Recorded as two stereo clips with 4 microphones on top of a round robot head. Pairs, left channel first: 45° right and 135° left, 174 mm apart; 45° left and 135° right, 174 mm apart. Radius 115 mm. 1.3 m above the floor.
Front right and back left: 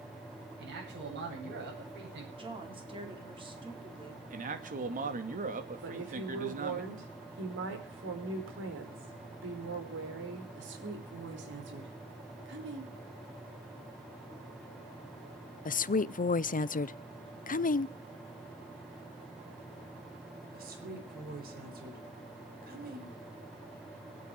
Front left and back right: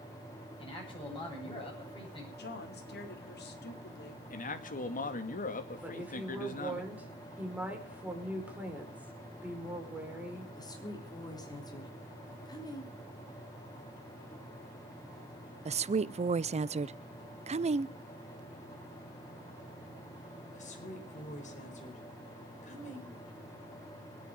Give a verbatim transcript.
In actual modern Europe, a freethinker... John stared at her stupidly. In actual modern Europe, a freethinker does not... Warned, he might form new clans. Be more wary. A sweet voice answered, "Come in." A sweet voice answered, "Coming." A sweet voice answered, "Coming."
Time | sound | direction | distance
0.6 | a man speaking | 105° left | 9.5 m
2.4 | a woman speaking | 75° left | 4 m
4.3 | a man speaking | 90° left | 2 m
5.8 | a woman speaking | 140° left | 5.5 m
10.6 | a woman speaking | 110° left | 3.5 m
15.7 | a woman speaking | 85° right | 0.6 m
20.5 | a woman speaking | 95° left | 4.5 m